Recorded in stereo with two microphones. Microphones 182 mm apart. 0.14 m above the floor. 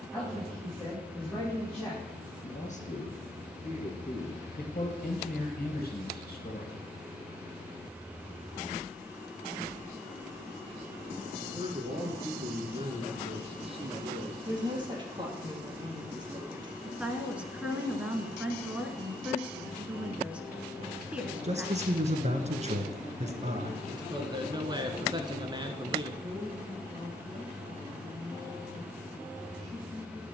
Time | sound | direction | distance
0.1 | a man speaking | 10° left (ahead or behind) | 7 m
2.4 | a man speaking | 45° left (ahead or behind) | 2.5 m
4.6 | a man speaking | 60° left (ahead or behind) | 3 m
11.4 | a man speaking | 35° right (ahead or behind) | 2.5 m
14.4 | a woman speaking | 25° right (ahead or behind) | 3 m
16.8 | a woman speaking | 5° right (ahead or behind) | 1.5 m
21.4 | a man speaking | 45° right (ahead or behind) | 1.5 m
23.9 | a man speaking | 25° right (ahead or behind) | 1.2 m
26.2 | a woman speaking | 5° left (ahead or behind) | 5.5 m